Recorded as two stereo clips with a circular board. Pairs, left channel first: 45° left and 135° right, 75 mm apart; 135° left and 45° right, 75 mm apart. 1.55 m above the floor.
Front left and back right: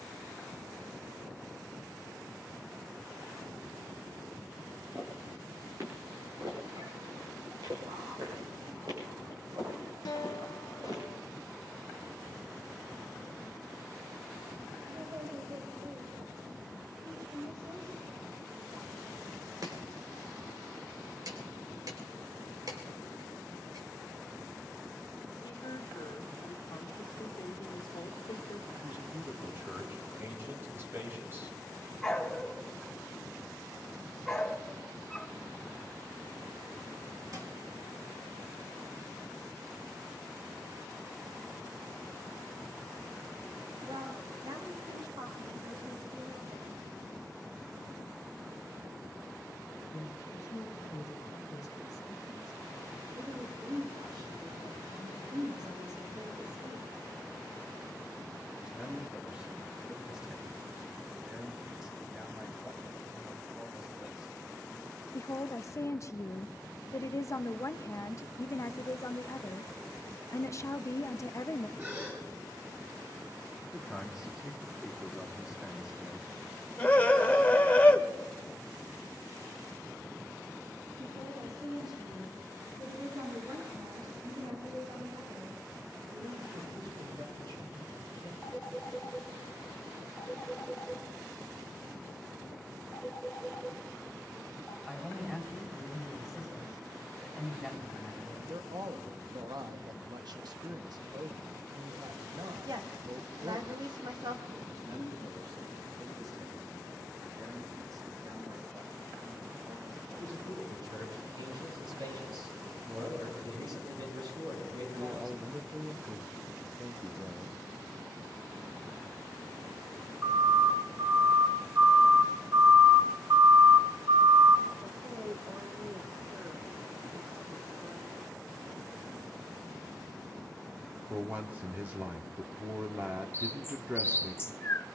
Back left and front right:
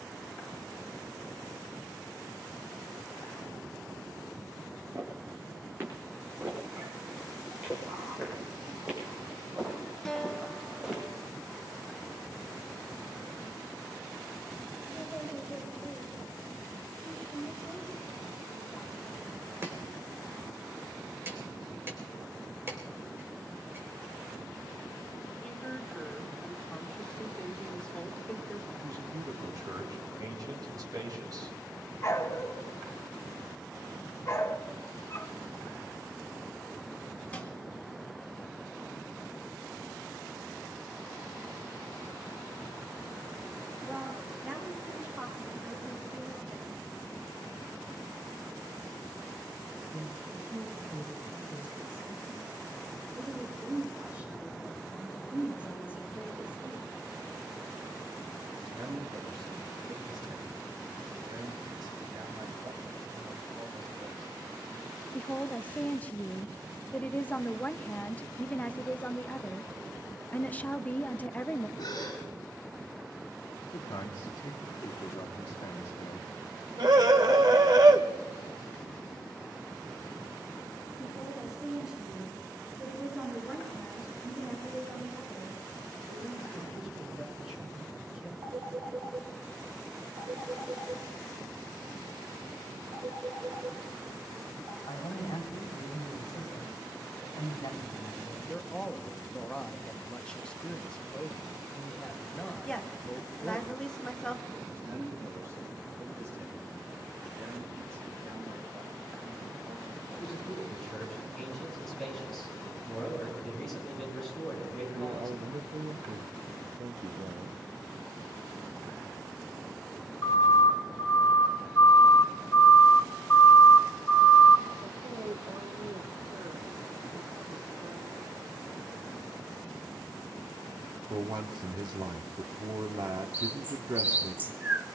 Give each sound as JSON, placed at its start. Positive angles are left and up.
{"t": 5.0, "sound": "footsteps", "azimuth_deg": -90, "distance_m": 4.0}
{"t": 10.1, "sound": "a guitar", "azimuth_deg": 50, "distance_m": 0.8}
{"t": 14.9, "sound": "a woman speaking", "azimuth_deg": -155, "distance_m": 3.5}
{"t": 19.6, "sound": "chopping", "azimuth_deg": -105, "distance_m": 3.5}
{"t": 25.4, "sound": "a woman speaking", "azimuth_deg": 60, "distance_m": 1.5}
{"t": 28.8, "sound": "a man speaking", "azimuth_deg": -80, "distance_m": 3.5}
{"t": 32.0, "sound": "a dog barking", "azimuth_deg": 125, "distance_m": 1.4}
{"t": 37.3, "sound": "a snare drum", "azimuth_deg": -160, "distance_m": 2.5}
{"t": 43.9, "sound": "a woman speaking", "azimuth_deg": -120, "distance_m": 4.5}
{"t": 49.9, "sound": "a woman speaking", "azimuth_deg": 15, "distance_m": 3.0}
{"t": 53.1, "sound": "a woman speaking", "azimuth_deg": -120, "distance_m": 7.5}
{"t": 58.6, "sound": "a man speaking", "azimuth_deg": -55, "distance_m": 3.5}
{"t": 65.1, "sound": "a woman speaking", "azimuth_deg": 70, "distance_m": 0.7}
{"t": 71.8, "sound": "a gasp", "azimuth_deg": 165, "distance_m": 8.5}
{"t": 73.7, "sound": "a man speaking", "azimuth_deg": 140, "distance_m": 1.3}
{"t": 76.8, "sound": "a scream", "azimuth_deg": -25, "distance_m": 1.9}
{"t": 81.0, "sound": "a woman speaking", "azimuth_deg": -130, "distance_m": 10.0}
{"t": 86.1, "sound": "a man speaking", "azimuth_deg": -130, "distance_m": 9.5}
{"t": 88.4, "sound": "a phone ringing", "azimuth_deg": -45, "distance_m": 3.0}
{"t": 94.8, "sound": "a man speaking", "azimuth_deg": 140, "distance_m": 3.5}
{"t": 98.3, "sound": "a man speaking", "azimuth_deg": -150, "distance_m": 0.9}
{"t": 102.7, "sound": "a woman speaking", "azimuth_deg": -145, "distance_m": 1.4}
{"t": 104.7, "sound": "a man speaking", "azimuth_deg": -100, "distance_m": 4.0}
{"t": 110.1, "sound": "a man speaking", "azimuth_deg": -145, "distance_m": 8.5}
{"t": 114.9, "sound": "a man speaking", "azimuth_deg": -55, "distance_m": 0.6}
{"t": 120.2, "sound": "a siren", "azimuth_deg": 160, "distance_m": 3.5}
{"t": 124.8, "sound": "a woman speaking", "azimuth_deg": -70, "distance_m": 0.8}
{"t": 131.1, "sound": "a man speaking", "azimuth_deg": -70, "distance_m": 0.9}
{"t": 133.3, "sound": "a bird", "azimuth_deg": 10, "distance_m": 0.6}